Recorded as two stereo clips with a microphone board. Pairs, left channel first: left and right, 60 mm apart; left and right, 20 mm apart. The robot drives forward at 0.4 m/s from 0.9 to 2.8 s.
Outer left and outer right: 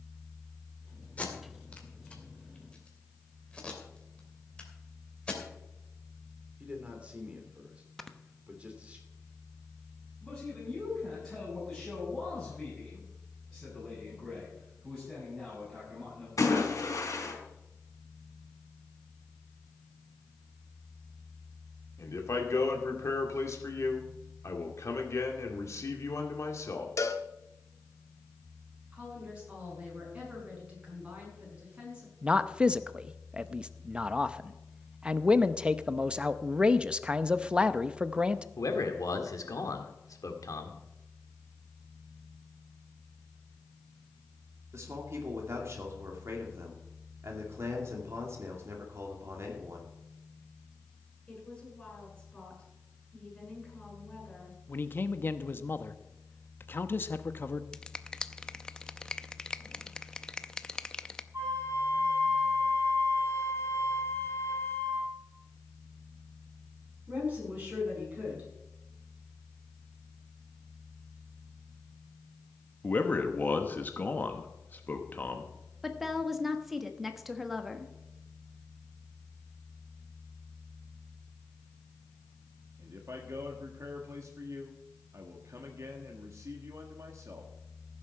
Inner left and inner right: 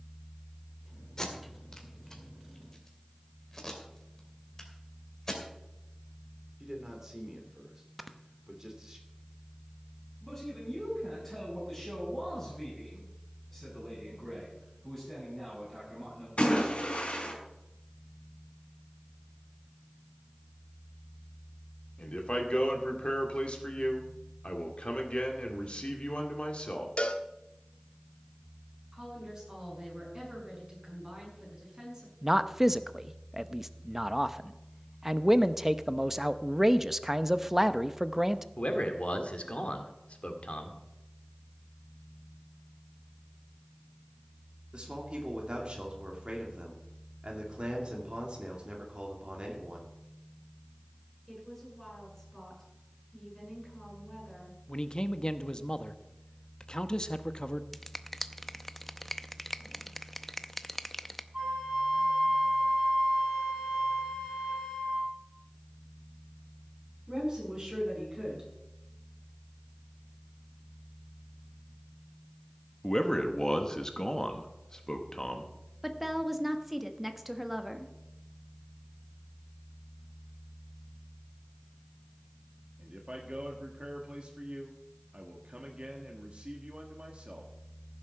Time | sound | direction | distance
1.2 | tape being pulled | 25° left (ahead or behind) | 2 m
6.6 | a man speaking | 20° right (ahead or behind) | 3 m
8.0 | snoring | 5° left (ahead or behind) | 0.9 m
10.2 | a man speaking | centre (ahead or behind) | 7 m
16.4 | a splash | 65° left (ahead or behind) | 4 m
22.0 | a man speaking | 55° left (ahead or behind) | 2 m
27.0 | a cowbell | 60° left (ahead or behind) | 0.9 m
28.9 | a woman speaking | 20° right (ahead or behind) | 6.5 m
32.2 | a man speaking | 15° right (ahead or behind) | 0.6 m
38.6 | a man speaking | 75° left (ahead or behind) | 1.7 m
44.7 | a man speaking | 50° right (ahead or behind) | 2.5 m
51.3 | a woman speaking | 15° left (ahead or behind) | 7 m
54.7 | a man speaking | 35° left (ahead or behind) | 0.8 m
57.7 | a finger snap | 10° left (ahead or behind) | 0.6 m
61.3 | a flute | 40° right (ahead or behind) | 6 m
67.1 | a woman speaking | 25° right (ahead or behind) | 6.5 m
72.8 | a man speaking | 30° left (ahead or behind) | 1.1 m
75.8 | a woman speaking | 5° right (ahead or behind) | 1.2 m
82.8 | a man speaking | 55° right (ahead or behind) | 1.4 m